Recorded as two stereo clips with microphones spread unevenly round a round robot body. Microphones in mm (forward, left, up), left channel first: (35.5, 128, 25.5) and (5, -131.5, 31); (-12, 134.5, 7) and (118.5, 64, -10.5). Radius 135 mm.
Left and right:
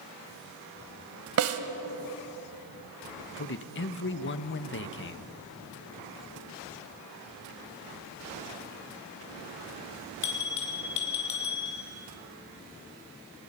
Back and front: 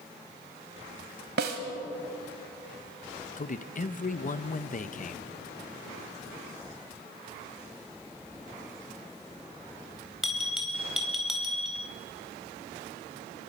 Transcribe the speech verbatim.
So did everyone when they came.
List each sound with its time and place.
1.4 s a snare drum: 65° right, 1.4 m
3.4 s a man speaking: 120° left, 0.9 m
10.2 s a bell: 60° left, 4 m